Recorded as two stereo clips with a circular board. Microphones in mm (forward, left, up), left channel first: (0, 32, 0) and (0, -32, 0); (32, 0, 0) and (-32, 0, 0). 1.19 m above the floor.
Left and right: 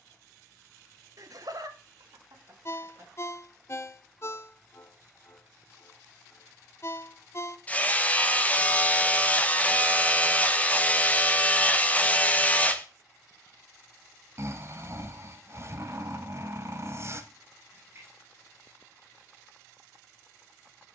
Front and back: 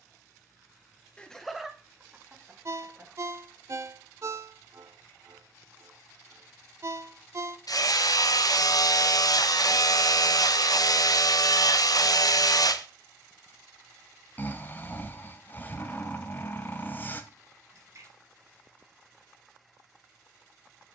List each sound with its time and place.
1.2 s laughter: 70° right, 1.0 m; by 3.1 s 130° right, 2.5 m
2.6 s a ringtone: 140° left, 0.6 m
7.7 s hammering: 25° left, 0.8 m
14.4 s snoring: 55° right, 0.9 m
17.7 s a splash: 140° right, 3.5 m